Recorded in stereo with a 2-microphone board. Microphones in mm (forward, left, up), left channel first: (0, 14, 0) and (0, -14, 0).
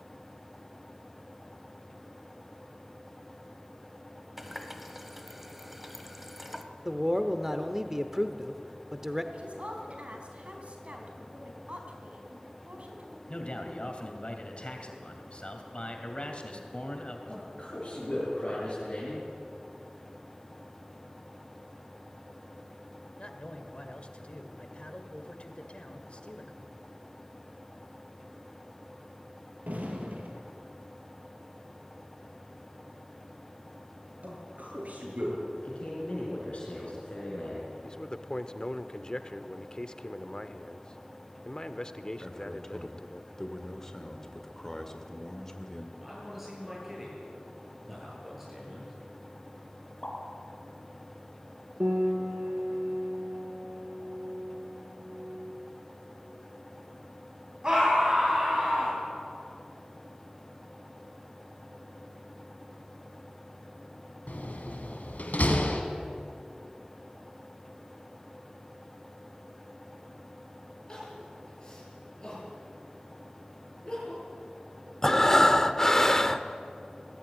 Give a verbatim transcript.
The war will not only be approved of, but direct. He is often asked how stout a boy ought to be in proportion to... No doubt he often invited attacks upon himself by Erasmus, born of... Of course he will, cried his lady. Not knowing what else to do, I paddled over to the town of Steilacoom. Of course you will. Contained many wondrous tales of fairyland. These were the points known and conjectured when the case came into my hands. In my investigations, that added little to it. There were no sounds but the cries of the mourners within. I want to see my kitty. Not out those statements.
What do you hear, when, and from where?
4.4 s a running tap: 5° right (ahead or behind), 1.5 m
6.8 s a man speaking: 15° right (ahead or behind), 1.0 m
9.3 s a woman speaking: 45° right (ahead or behind), 4 m
13.3 s a man speaking: 40° left (ahead or behind), 3 m
17.3 s a man speaking: 35° left (ahead or behind), 7 m
23.2 s a man speaking: 45° left (ahead or behind), 1.9 m
29.6 s an explosion: 70° right (ahead or behind), 3.5 m
34.2 s a man speaking: 70° right (ahead or behind), 7 m
35.5 s a man speaking: 50° left (ahead or behind), 5 m
37.8 s a man speaking: 30° left (ahead or behind), 0.9 m
42.2 s a man speaking: 20° left (ahead or behind), 1.7 m
46.0 s a man speaking: 5° right (ahead or behind), 9.5 m
50.0 s a pop: 60° left (ahead or behind), 2.5 m
51.8 s a piano: 80° right, 4 m
57.6 s a scream: 25° right (ahead or behind), 4 m
64.3 s a door slam: 75° left (ahead or behind), 2.5 m
70.9 s crying: 30° left (ahead or behind), 8.5 m
75.0 s breathing: 15° left (ahead or behind), 0.8 m